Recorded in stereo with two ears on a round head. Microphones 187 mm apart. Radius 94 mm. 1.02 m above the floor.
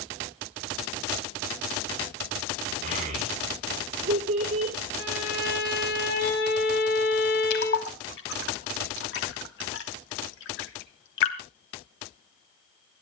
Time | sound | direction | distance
2.8 | a child speaking | 40° right (ahead or behind) | 3.5 m
5.0 | a violin | 50° left (ahead or behind) | 8 m
7.5 | a splash | 60° left (ahead or behind) | 3 m